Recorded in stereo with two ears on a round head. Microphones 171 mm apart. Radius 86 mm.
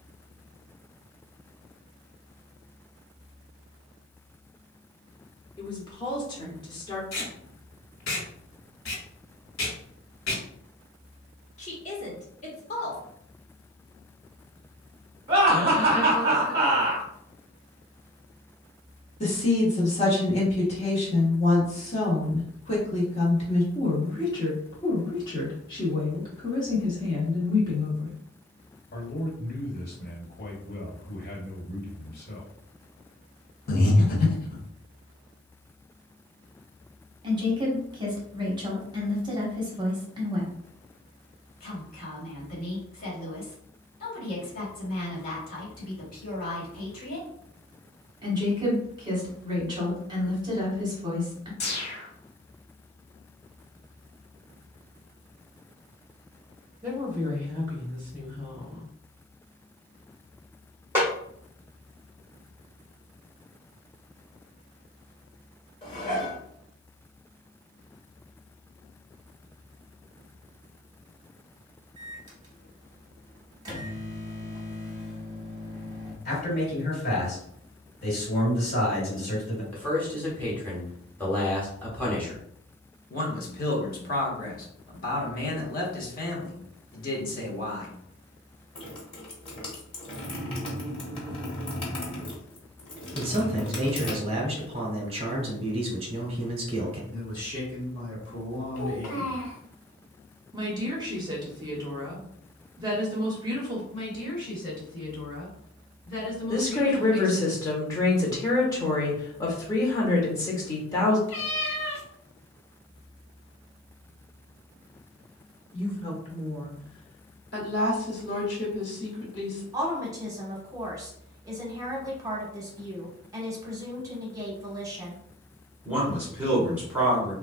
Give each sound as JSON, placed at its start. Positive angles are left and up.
{"t": 5.6, "sound": "a woman speaking", "side_deg": 25, "distance_m": 0.9}
{"t": 7.1, "sound": "tape being pulled", "side_deg": 80, "distance_m": 1.2}
{"t": 11.6, "sound": "a woman speaking", "side_deg": 40, "distance_m": 1.0}
{"t": 15.3, "sound": "laughter", "side_deg": -30, "distance_m": 1.3}
{"t": 19.2, "sound": "a woman speaking", "side_deg": 35, "distance_m": 1.3}
{"t": 23.8, "sound": "a woman speaking", "side_deg": 20, "distance_m": 0.8}
{"t": 28.9, "sound": "a man speaking", "side_deg": 55, "distance_m": 1.5}
{"t": 33.7, "sound": "breathing", "side_deg": 50, "distance_m": 0.8}
{"t": 37.2, "sound": "a woman speaking", "side_deg": -25, "distance_m": 0.9}
{"t": 41.6, "sound": "a woman speaking", "side_deg": 45, "distance_m": 1.7}
{"t": 48.2, "sound": "a woman speaking", "side_deg": -25, "distance_m": 1.4}
{"t": 51.6, "sound": "a whoosh", "side_deg": 60, "distance_m": 1.5}
{"t": 56.8, "sound": "a woman speaking", "side_deg": -15, "distance_m": 0.8}
{"t": 61.0, "sound": "a snare drum", "side_deg": -10, "distance_m": 1.3}
{"t": 65.8, "sound": "dishes clattering", "side_deg": 30, "distance_m": 1.1}
{"t": 72.0, "sound": "a microwave", "side_deg": -20, "distance_m": 0.9}
{"t": 76.2, "sound": "a man speaking", "side_deg": 50, "distance_m": 1.9}
{"t": 79.7, "sound": "a man speaking", "side_deg": 10, "distance_m": 1.2}
{"t": 83.1, "sound": "a man speaking", "side_deg": 50, "distance_m": 1.0}
{"t": 88.8, "sound": "dripping", "side_deg": 30, "distance_m": 1.3}
{"t": 93.2, "sound": "a man speaking", "side_deg": -30, "distance_m": 1.0}
{"t": 97.1, "sound": "a man speaking", "side_deg": 25, "distance_m": 1.2}
{"t": 98.8, "sound": "a child speaking", "side_deg": 75, "distance_m": 1.6}
{"t": 100.5, "sound": "a woman speaking", "side_deg": -20, "distance_m": 0.8}
{"t": 103.9, "sound": "a woman speaking", "side_deg": 25, "distance_m": 1.7}
{"t": 106.5, "sound": "a woman speaking", "side_deg": 20, "distance_m": 1.1}
{"t": 111.3, "sound": "a cat meowing", "side_deg": 75, "distance_m": 0.8}
{"t": 115.7, "sound": "a woman speaking", "side_deg": 30, "distance_m": 1.5}
{"t": 117.5, "sound": "a woman speaking", "side_deg": 60, "distance_m": 1.5}
{"t": 119.7, "sound": "a woman speaking", "side_deg": -20, "distance_m": 0.9}
{"t": 125.8, "sound": "a man speaking", "side_deg": -5, "distance_m": 1.2}